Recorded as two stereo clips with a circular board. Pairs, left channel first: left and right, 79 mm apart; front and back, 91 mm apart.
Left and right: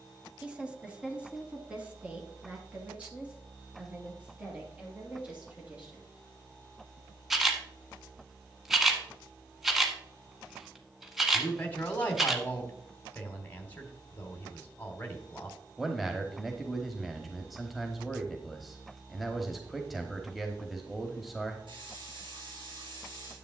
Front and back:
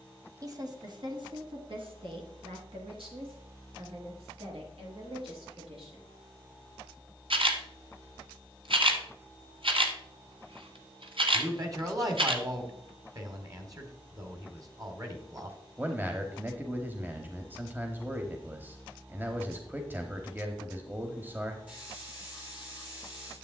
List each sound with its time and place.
0.4 s a woman speaking: 160° right, 1.2 m; by 6.0 s 165° right, 5.5 m
7.3 s a camera shutter: 175° right, 1.2 m
11.3 s a man speaking: 150° left, 1.4 m
15.8 s a man speaking: 175° right, 1.1 m
21.7 s a hiss: 100° right, 4.5 m